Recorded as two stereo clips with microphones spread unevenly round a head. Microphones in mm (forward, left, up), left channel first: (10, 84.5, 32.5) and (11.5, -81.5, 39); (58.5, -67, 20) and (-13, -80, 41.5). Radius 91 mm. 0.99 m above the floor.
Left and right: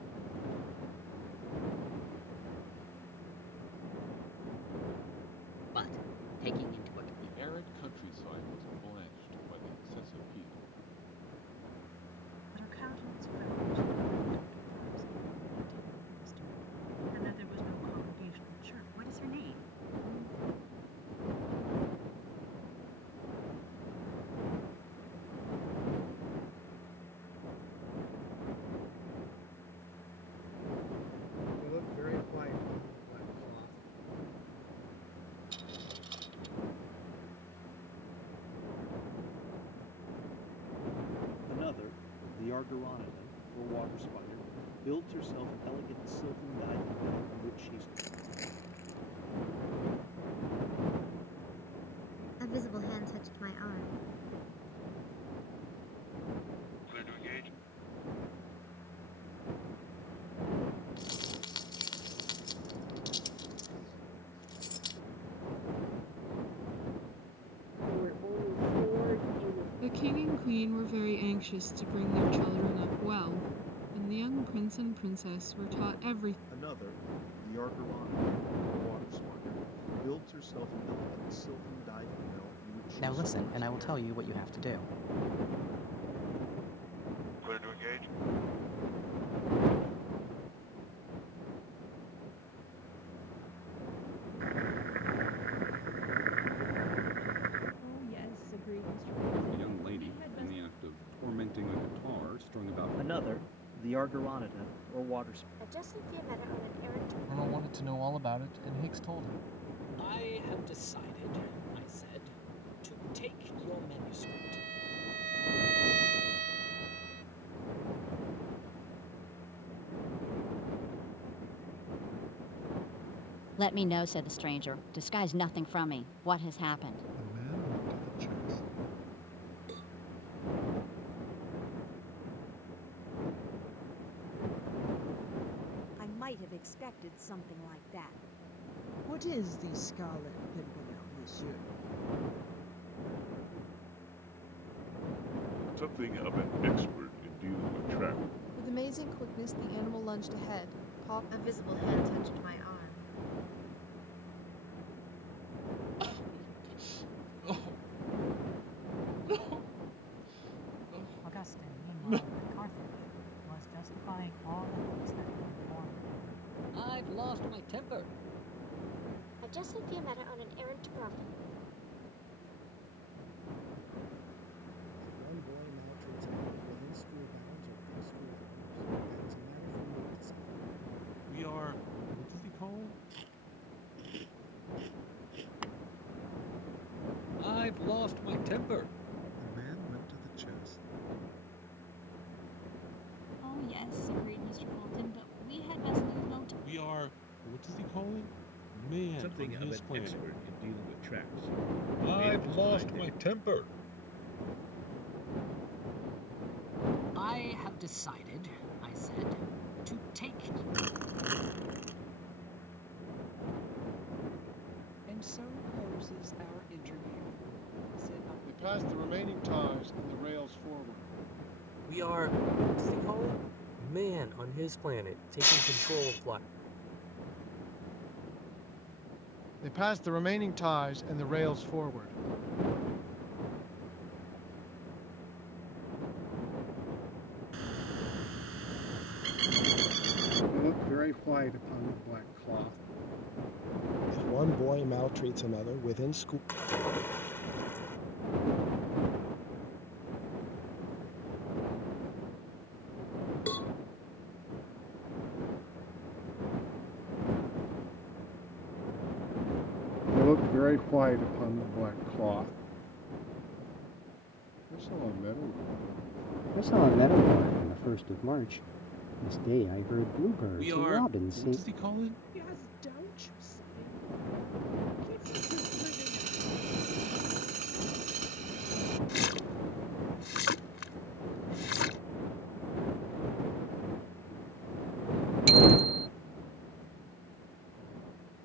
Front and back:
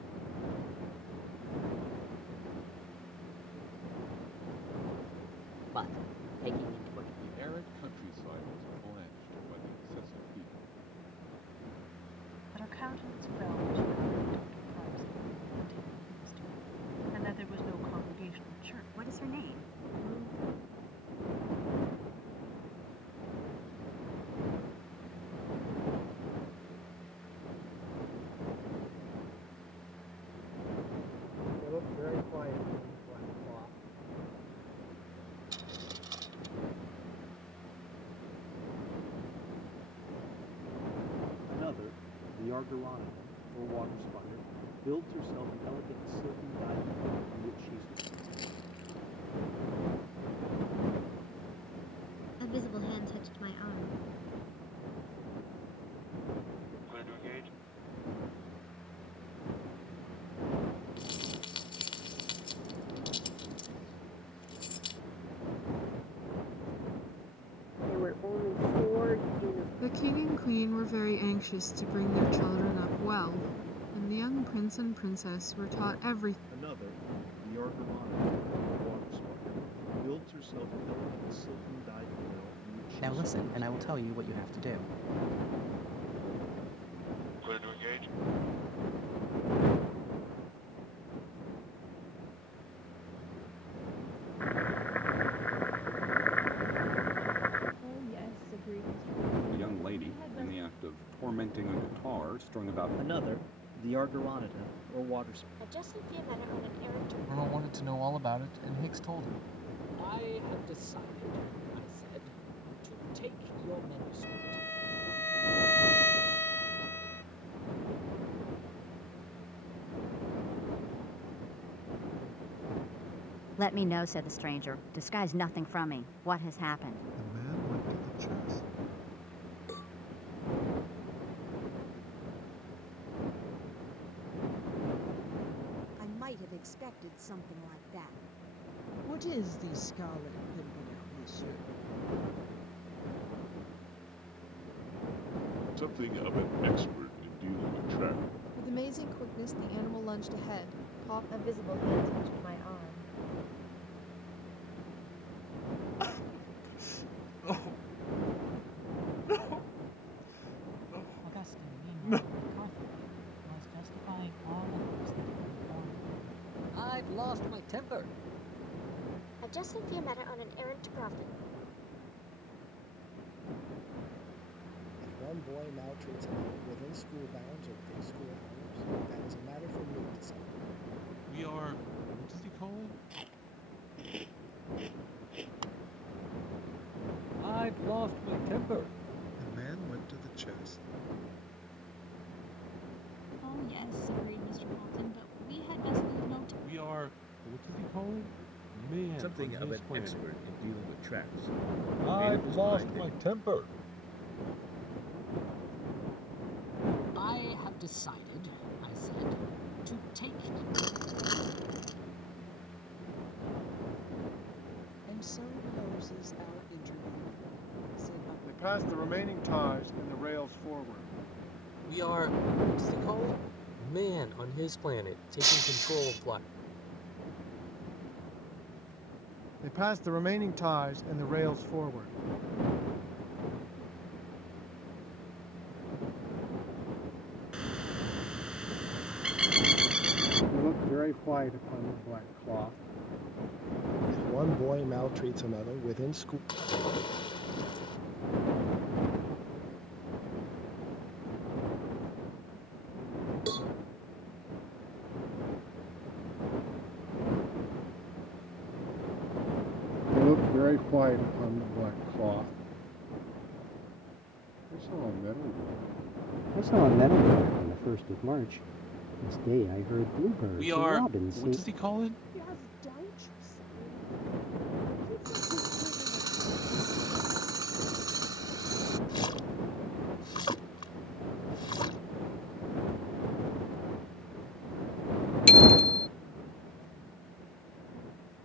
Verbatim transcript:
But, taking into account the arid countryside was blanched by the excessive heat. But her countenance fell when she heard Doctor Price and him minister, and that there was no congregation in church. What is her name? You look very quiet. The Argyrian, or water spider, builds herself an elegant silken diadem on which she stands. A visible hand touched my arm. Clear to engage. There were only four uniforms. The king and queen were very anxious to bring their children up well, and the young prince and princess were taught everything. Another, the Argyrian, or water spider, builds herself an elegant silken diadem. Now listen, and I will tell you what you have to do. Clear to engage. A young lady, in the act of tormenting a guitar strung about... Another, the Argyronida, or water spider. Adjusting Fiametta on an errand... Colonel wanted to know all about it, and Higgs told him. I have decided, I said, to take your manuscript. Let me know, said the stranger. Disguise nothing from me. What has happened? The man looked at the chest. I might have expected something like that. What is the Scarlet Pimpernel, monsieur? Something of an expert in dealing with traffic. With amazing quickness, the animal lunged ahead. Paw, a visible hand touched my arm. No. No. No. Augustine, meanwhile, no. Carthage was justifying all the hopes that had been formed. I've lost my temper. Adjusting Fiametta on an errand to profit. One boy maltreats another within school bounds or within school hours. That is a matter for me to decide. We are, what does he call? I've lost my temper. The man went to the chest. Oh yes, agreed Mister Fulton, but we had best leave no time. We are, what does he call it? Man, something of an planet. Expert in dealing with traps. I've lost my temper. I have decided, I said, to take... And so closes our interview, said Doctor They pass the remaining ties and the rails forward. We are, what does he call it? Man on his planet, taking control of flight. They pass the remaining ties and the rails forward. You look very white upon the black cloth. If one boy maltreats another within school... You look very white upon the black cloth. That's how I met her. That's how I met her on the first of March. This day I heard bluebirds we are, and robins sing. What does he call it? Yes, don't you say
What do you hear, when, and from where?
5.7 s a man speaking: 125° left; by 7.1 s 115° left
7.2 s a man speaking: 145° left
12.5 s a woman speaking: 100° right
18.9 s a woman speaking: 120° right
31.6 s a man speaking: 115° left
35.5 s a dropped coin: 150° right
41.5 s a man speaking: 140° left
48.0 s crushing: 15° left
52.4 s a woman speaking: 20° left
56.9 s a man speaking: 115° left
61.0 s keys jangling: 25° left
67.9 s a woman speaking: 45° right
69.8 s a woman speaking: 35° right
76.5 s a man speaking: 155° left
83.0 s a man speaking: 145° left
87.4 s a man speaking: 165° right
94.4 s chopping: 55° right
97.8 s a woman speaking: 90° left
99.5 s a man speaking: 110° right
103.0 s a man speaking: 170° right
105.6 s a woman speaking: 160° right
107.3 s a man speaking: 155° right
110.0 s a man speaking: 140° left
114.2 s a violin: 50° right
123.6 s a woman speaking: 40° left
127.2 s a man speaking: 125° right
129.7 s a cowbell: 45° right
136.0 s a woman speaking: 150° left
139.1 s a woman speaking: 20° left
145.8 s a man speaking: 170° right
148.6 s a woman speaking: 25° left
151.3 s a woman speaking: 90° left
156.0 s crying: 35° right
161.2 s a man speaking: 165° left
166.7 s a man speaking: 135° right
169.4 s a woman speaking: 25° right
175.0 s a man speaking: 80° right
181.3 s a man speaking: 45° left
183.1 s chewing: 95° right
185.6 s crushing: 170° right
187.4 s a man speaking: 115° left
189.4 s a man speaking: 75° right
193.4 s a woman speaking: 30° left
196.6 s a man speaking: 115° left
199.2 s a man speaking: 135° right
202.0 s a man speaking: 130° left
207.2 s a man speaking: straight ahead
210.7 s crushing: 15° right
215.1 s a woman speaking: 5° right
218.5 s a man speaking: 40° right
221.9 s a man speaking: 15° right
225.4 s breaking glass: 170° left
229.6 s a man speaking: 170° left
237.5 s a bird: 95° right
240.5 s a man speaking: 80° left
244.1 s a man speaking: 95° left
246.5 s a splash: 10° left
253.5 s a cowbell: 170° left
260.1 s a man speaking: 175° left
264.7 s a man speaking: 140° left
266.6 s a man speaking: 150° left
270.6 s a man speaking: 85° right
272.3 s a woman speaking: 65° left
275.2 s hammering: 140° right
279.1 s a splash: 65° left
285.5 s a bicycle bell: 70° right